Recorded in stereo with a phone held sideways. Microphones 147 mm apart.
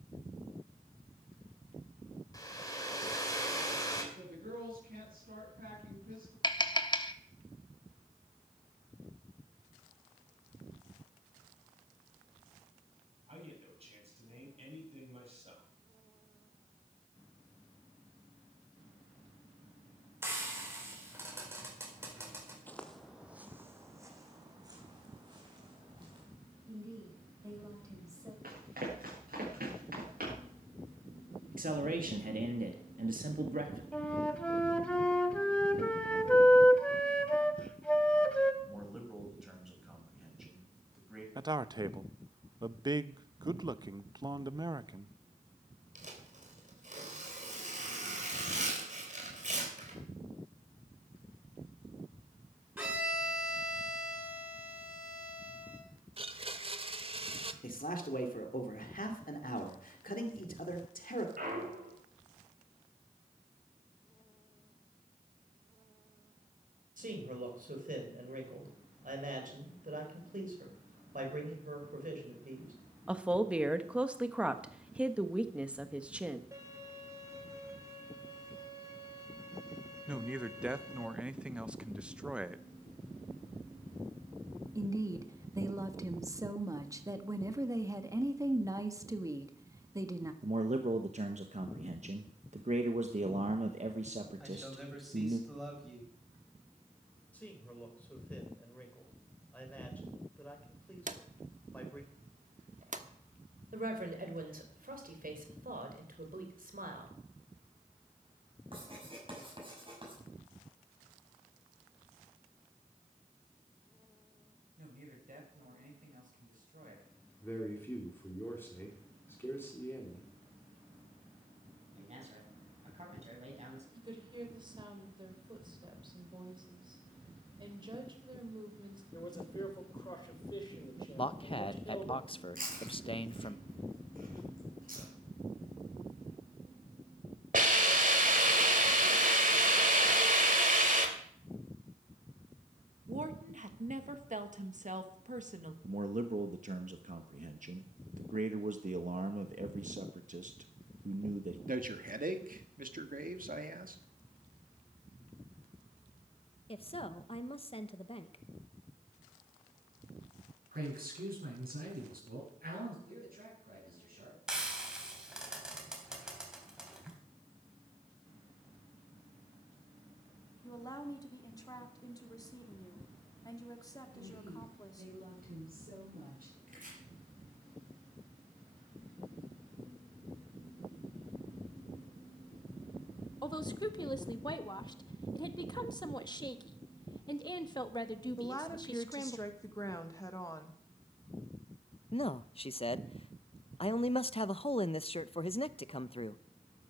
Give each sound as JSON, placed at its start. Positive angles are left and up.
{"t": 2.3, "sound": "a hair dryer", "side_deg": 25, "distance_m": 2.5}
{"t": 4.1, "sound": "a woman speaking", "side_deg": -90, "distance_m": 7.0}
{"t": 6.4, "sound": "tapping", "side_deg": 30, "distance_m": 1.0}
{"t": 13.3, "sound": "a man speaking", "side_deg": -45, "distance_m": 6.0}
{"t": 20.2, "sound": "frying", "side_deg": -15, "distance_m": 4.5}
{"t": 22.7, "sound": "footsteps", "side_deg": 10, "distance_m": 1.2}
{"t": 26.7, "sound": "a woman speaking", "side_deg": -25, "distance_m": 5.5}
{"t": 28.4, "sound": "running footsteps", "side_deg": -80, "distance_m": 8.0}
{"t": 31.5, "sound": "a man speaking", "side_deg": -70, "distance_m": 1.6}
{"t": 33.9, "sound": "a flute", "side_deg": 10, "distance_m": 1.4}
{"t": 38.6, "sound": "a man speaking", "side_deg": -5, "distance_m": 5.5}
{"t": 41.4, "sound": "a man speaking", "side_deg": -30, "distance_m": 0.6}
{"t": 46.0, "sound": "tearing paper", "side_deg": -55, "distance_m": 4.0}
{"t": 52.8, "sound": "a violin", "side_deg": -10, "distance_m": 8.0}
{"t": 56.2, "sound": "a blender", "side_deg": -40, "distance_m": 1.0}
{"t": 57.6, "sound": "a man speaking", "side_deg": 75, "distance_m": 2.5}
{"t": 61.4, "sound": "a clunk", "side_deg": -80, "distance_m": 5.5}
{"t": 67.0, "sound": "a man speaking", "side_deg": -65, "distance_m": 4.5}
{"t": 73.1, "sound": "a woman speaking", "side_deg": -10, "distance_m": 1.2}
{"t": 76.5, "sound": "a violin", "side_deg": -20, "distance_m": 2.5}
{"t": 80.1, "sound": "a man speaking", "side_deg": -5, "distance_m": 0.7}
{"t": 84.8, "sound": "a woman speaking", "side_deg": -25, "distance_m": 1.5}
{"t": 90.4, "sound": "a man speaking", "side_deg": -50, "distance_m": 1.1}
{"t": 94.4, "sound": "a man speaking", "side_deg": 0, "distance_m": 5.5}
{"t": 97.3, "sound": "a man speaking", "side_deg": 10, "distance_m": 3.5}
{"t": 101.1, "sound": "a drawer", "side_deg": -55, "distance_m": 1.1}
{"t": 103.7, "sound": "a woman speaking", "side_deg": -75, "distance_m": 3.5}
{"t": 108.7, "sound": "writing", "side_deg": -35, "distance_m": 6.5}
{"t": 114.8, "sound": "a man speaking", "side_deg": -65, "distance_m": 6.5}
{"t": 117.4, "sound": "a man speaking", "side_deg": 15, "distance_m": 3.0}
{"t": 122.0, "sound": "a man speaking", "side_deg": -50, "distance_m": 6.5}
{"t": 123.9, "sound": "a woman speaking", "side_deg": -35, "distance_m": 3.5}
{"t": 129.1, "sound": "a man speaking", "side_deg": 30, "distance_m": 3.5}
{"t": 131.2, "sound": "a man speaking", "side_deg": 40, "distance_m": 0.6}
{"t": 132.6, "sound": "chewing", "side_deg": -70, "distance_m": 6.5}
{"t": 137.5, "sound": "a hiss", "side_deg": -65, "distance_m": 2.5}
{"t": 143.1, "sound": "a woman speaking", "side_deg": -60, "distance_m": 1.5}
{"t": 145.8, "sound": "a man speaking", "side_deg": -60, "distance_m": 1.0}
{"t": 151.7, "sound": "a man speaking", "side_deg": -70, "distance_m": 1.6}
{"t": 156.7, "sound": "a woman speaking", "side_deg": 40, "distance_m": 0.9}
{"t": 160.7, "sound": "a man speaking", "side_deg": -85, "distance_m": 8.5}
{"t": 163.1, "sound": "a man speaking", "side_deg": -85, "distance_m": 9.0}
{"t": 164.5, "sound": "frying", "side_deg": -5, "distance_m": 3.0}
{"t": 170.6, "sound": "a woman speaking", "side_deg": 25, "distance_m": 2.0}
{"t": 174.1, "sound": "a woman speaking", "side_deg": -85, "distance_m": 9.0}
{"t": 176.7, "sound": "chopping", "side_deg": -65, "distance_m": 7.0}
{"t": 183.4, "sound": "a woman speaking", "side_deg": 30, "distance_m": 1.1}
{"t": 188.4, "sound": "a woman speaking", "side_deg": 25, "distance_m": 1.4}
{"t": 192.1, "sound": "a man speaking", "side_deg": 40, "distance_m": 0.5}